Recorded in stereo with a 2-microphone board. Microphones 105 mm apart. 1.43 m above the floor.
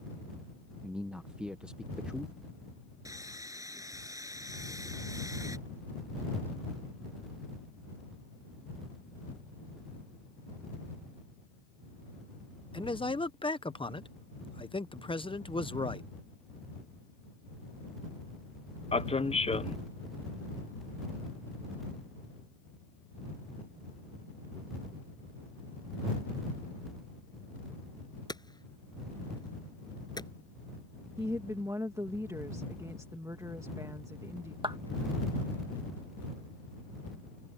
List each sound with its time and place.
0.8 s a man speaking: 10° right (ahead or behind)
3.0 s sawing: 30° right (ahead or behind)
12.7 s a man speaking: 55° left (ahead or behind)
18.9 s a man speaking: 75° left (ahead or behind)
28.3 s hammering: 40° left (ahead or behind)
31.2 s a woman speaking: 30° right (ahead or behind)
34.6 s a clap: 50° right (ahead or behind)